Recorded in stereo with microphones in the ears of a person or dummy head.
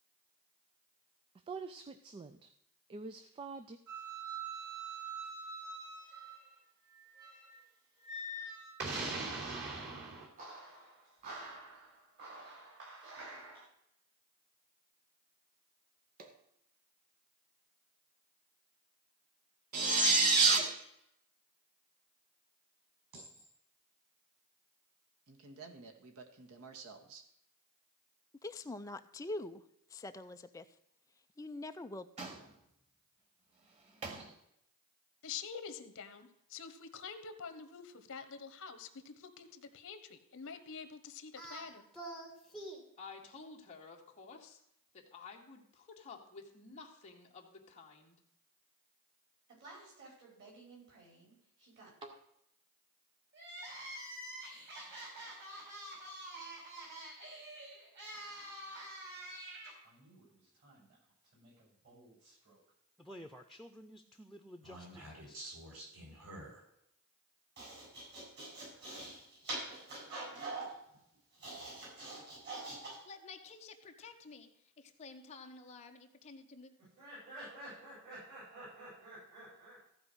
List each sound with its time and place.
1.4 s a woman speaking: 30° right (ahead or behind), 0.5 m
3.9 s a flute: 60° right (ahead or behind), 5 m
8.8 s an explosion: 60° right (ahead or behind), 3 m
10.4 s footsteps: 45° right (ahead or behind), 8.5 m; by 13.7 s 65° right (ahead or behind), 10 m
16.2 s a pop: 45° right (ahead or behind), 1.8 m
19.7 s a zipper: 40° right (ahead or behind), 1.7 m
23.1 s a dropped coin: 50° right (ahead or behind), 5.5 m
25.3 s a man speaking: 80° right, 2.0 m
28.3 s a woman speaking: 20° left (ahead or behind), 0.6 m
32.2 s a door slam: 30° right (ahead or behind), 1.7 m
35.2 s a woman speaking: 70° left (ahead or behind), 1.4 m
41.4 s singing: centre (ahead or behind), 2.5 m
43.0 s a woman speaking: 35° left (ahead or behind), 2 m
49.5 s a woman speaking: 55° right (ahead or behind), 5.5 m
52.0 s a thud: 25° right (ahead or behind), 1.8 m
53.3 s crying: 60° right (ahead or behind), 4.5 m
59.8 s a man speaking: 60° right (ahead or behind), 8.5 m
63.0 s a man speaking: centre (ahead or behind), 0.6 m
64.6 s a man speaking: 80° right, 8 m
67.6 s chopping: 60° right (ahead or behind), 7.5 m
73.0 s a woman speaking: 35° left (ahead or behind), 1.3 m
76.8 s laughter: 60° right (ahead or behind), 7 m